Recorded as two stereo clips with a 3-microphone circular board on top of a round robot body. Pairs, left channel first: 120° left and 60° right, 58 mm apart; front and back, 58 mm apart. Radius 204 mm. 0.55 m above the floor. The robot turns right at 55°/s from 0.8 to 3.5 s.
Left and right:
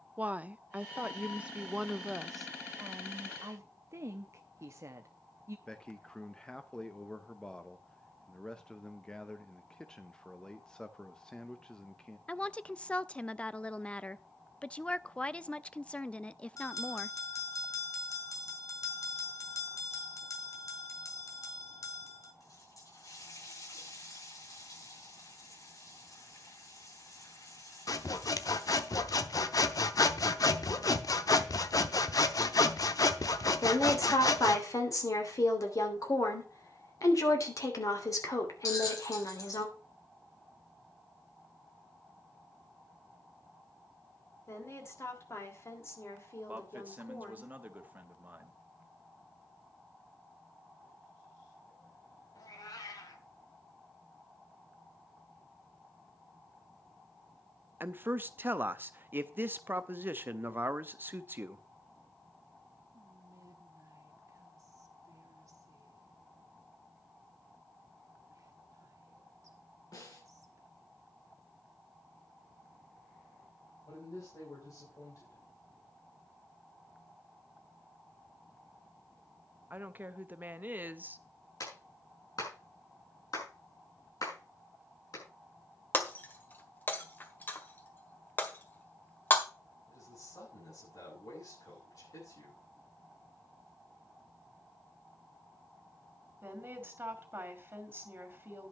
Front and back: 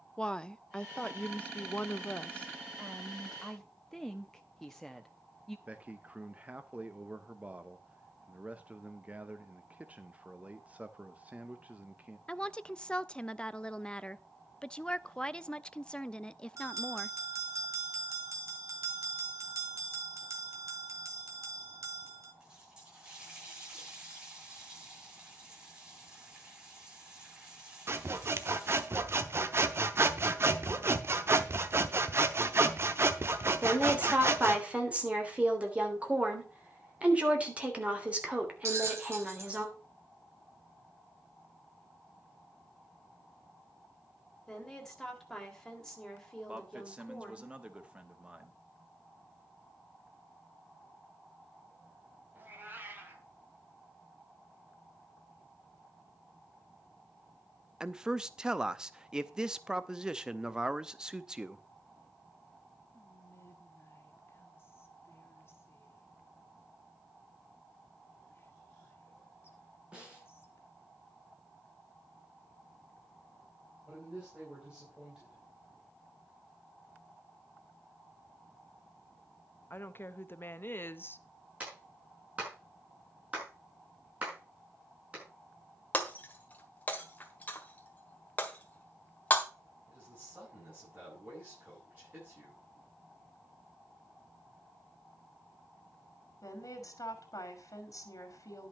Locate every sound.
0.2 s a woman speaking: 55° right, 0.7 m; by 2.5 s 40° left, 0.7 m
2.8 s a woman speaking: 125° right, 0.9 m; by 5.6 s 85° right, 0.9 m
5.7 s a man speaking: 175° left, 1.2 m
12.3 s a woman speaking: 65° left, 0.7 m
16.6 s a bell: 145° left, 1.7 m
22.4 s a running tap: 105° left, 7.5 m
27.9 s sawing: 135° left, 0.9 m
33.6 s a woman speaking: 110° left, 3.5 m
38.6 s a bell: 135° left, 3 m
44.5 s a woman speaking: 85° left, 3 m
46.5 s a man speaking: 115° right, 1.7 m
52.4 s a cat meowing: 120° left, 2 m
57.8 s a man speaking: 105° right, 0.8 m
62.9 s whispering: 40° right, 1.6 m
69.9 s a snare drum: 110° left, 3.5 m
73.9 s a man speaking: 105° left, 4 m
79.7 s a woman speaking: 20° right, 1.0 m
81.6 s a clap: 115° left, 6.5 m
85.9 s breaking glass: 65° left, 1.6 m
89.9 s a man speaking: 115° left, 7.5 m
96.4 s a woman speaking: 10° right, 2.5 m